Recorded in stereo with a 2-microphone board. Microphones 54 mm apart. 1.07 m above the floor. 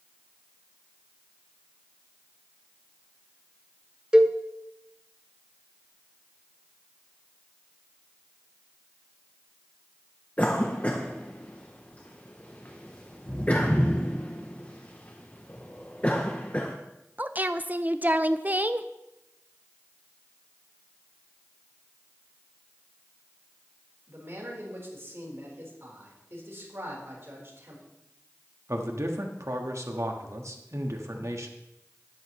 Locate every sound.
4.1 s a cowbell: 15° right (ahead or behind), 0.7 m
10.4 s a cough: 25° left (ahead or behind), 0.8 m
17.2 s a woman speaking: 30° right (ahead or behind), 0.5 m
24.1 s a man speaking: 45° right (ahead or behind), 4 m
28.7 s a man speaking: 60° right (ahead or behind), 1.4 m